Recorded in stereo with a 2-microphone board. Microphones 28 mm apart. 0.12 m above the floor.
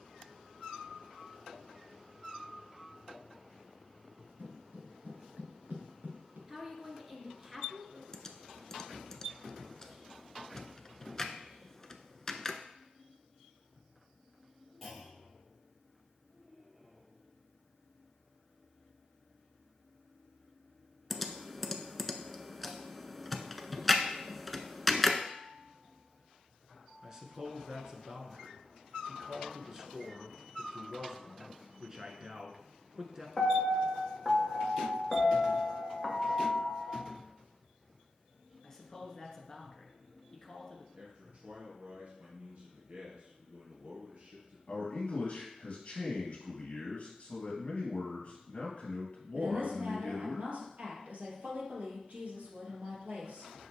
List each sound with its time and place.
4.4 s footsteps: 55° right (ahead or behind), 4 m; by 6.4 s 90° right, 3.5 m
6.5 s a woman speaking: 15° right (ahead or behind), 1.5 m
8.1 s typing on a keyboard: 20° left (ahead or behind), 0.5 m
14.8 s a clunk: centre (ahead or behind), 4 m
21.1 s typing on a keyboard: 5° left (ahead or behind), 0.6 m
27.0 s a man speaking: 25° right (ahead or behind), 1.2 m
33.4 s a piano: centre (ahead or behind), 0.7 m
38.6 s a man speaking: 20° left (ahead or behind), 1.4 m
40.9 s a man speaking: 50° right (ahead or behind), 1.8 m
44.7 s a man speaking: 40° left (ahead or behind), 2.5 m
49.4 s a woman speaking: 55° right (ahead or behind), 3 m